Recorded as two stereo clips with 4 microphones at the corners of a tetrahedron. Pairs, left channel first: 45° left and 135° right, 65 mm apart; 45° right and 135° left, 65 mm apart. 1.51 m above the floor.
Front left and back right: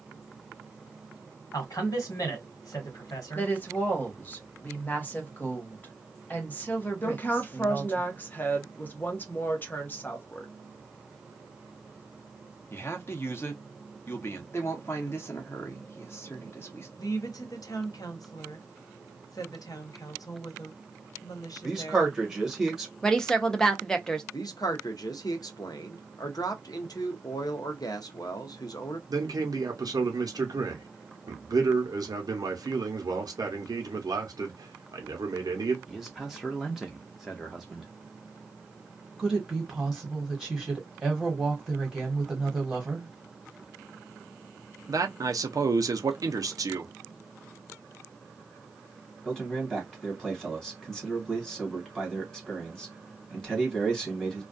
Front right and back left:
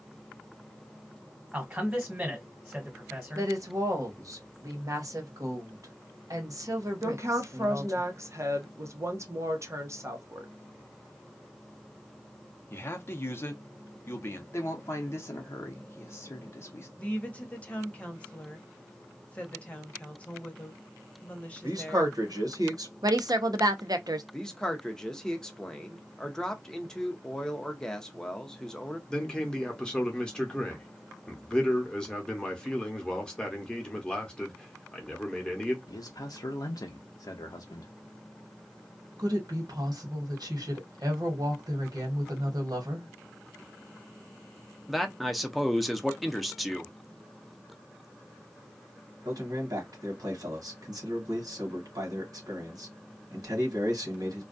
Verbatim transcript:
"I'll come this minute," said the professor. Let its walls be massive gold, and silver bricks. Though Count Frontenac's head was once more turned southward. "You have to use it. You'll be in." "They won't find this in a hurry," he asserted as we... "Leave it to the town councillor," said the town council with a malicious These air. cartridges, he ex Ready circled about the victors. These cartridges, he explained, are dropped into oil or gas wells whose owner... Then came the episode of Mister Gray. Bitter as have been my feelings whilst that engagement lasted, I never made any... "He is past relenting," said her husband. "Could it be possible that she should ever walk there again with another lover?" "That, I suppose, is what interests you." Hilton ran back to their playfellows, considerably sobered by their experience, and Teddy very soon made his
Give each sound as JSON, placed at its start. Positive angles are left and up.
{"t": 1.5, "sound": "a man speaking", "azimuth_deg": 70, "distance_m": 1.4}
{"t": 3.4, "sound": "a woman speaking", "azimuth_deg": 105, "distance_m": 1.1}
{"t": 7.0, "sound": "a woman speaking", "azimuth_deg": 100, "distance_m": 0.8}
{"t": 12.7, "sound": "a man speaking", "azimuth_deg": 0, "distance_m": 0.7}
{"t": 14.5, "sound": "a woman speaking", "azimuth_deg": -5, "distance_m": 0.8}
{"t": 17.0, "sound": "a woman speaking", "azimuth_deg": 25, "distance_m": 0.9}
{"t": 21.6, "sound": "a man speaking", "azimuth_deg": 140, "distance_m": 1.1}
{"t": 23.0, "sound": "a woman speaking", "azimuth_deg": 125, "distance_m": 0.6}
{"t": 24.3, "sound": "a man speaking", "azimuth_deg": 35, "distance_m": 0.7}
{"t": 29.1, "sound": "a man speaking", "azimuth_deg": -120, "distance_m": 0.7}
{"t": 35.9, "sound": "a man speaking", "azimuth_deg": -45, "distance_m": 0.5}
{"t": 39.2, "sound": "a woman speaking", "azimuth_deg": 140, "distance_m": 1.2}
{"t": 44.9, "sound": "a man speaking", "azimuth_deg": -135, "distance_m": 0.5}
{"t": 49.2, "sound": "a man speaking", "azimuth_deg": 130, "distance_m": 1.2}